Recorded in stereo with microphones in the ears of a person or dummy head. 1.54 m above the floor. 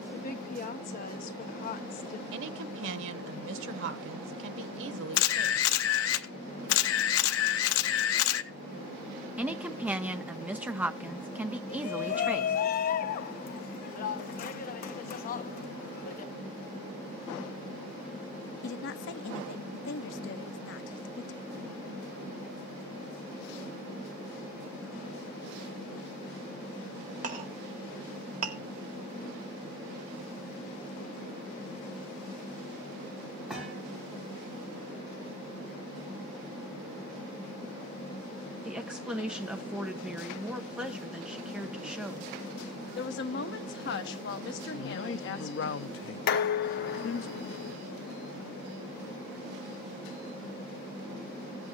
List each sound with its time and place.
0.1 s a woman speaking: 45° left (ahead or behind), 1.1 m
2.3 s a woman speaking: 70° right (ahead or behind), 1.2 m
5.2 s a camera shutter: 80° left, 0.8 m
9.4 s a woman speaking: 10° right (ahead or behind), 0.7 m
11.7 s a shout: 45° left (ahead or behind), 0.9 m
18.6 s a woman speaking: 65° left (ahead or behind), 0.8 m
27.2 s a clink: 35° right (ahead or behind), 1.0 m
33.5 s a thud: 5° right (ahead or behind), 3 m
38.6 s a woman speaking: 10° right (ahead or behind), 1.2 m
43.0 s a woman speaking: 60° left (ahead or behind), 1.3 m
44.7 s a man speaking: 60° left (ahead or behind), 0.5 m
46.3 s dishes clattering: 55° left (ahead or behind), 1.1 m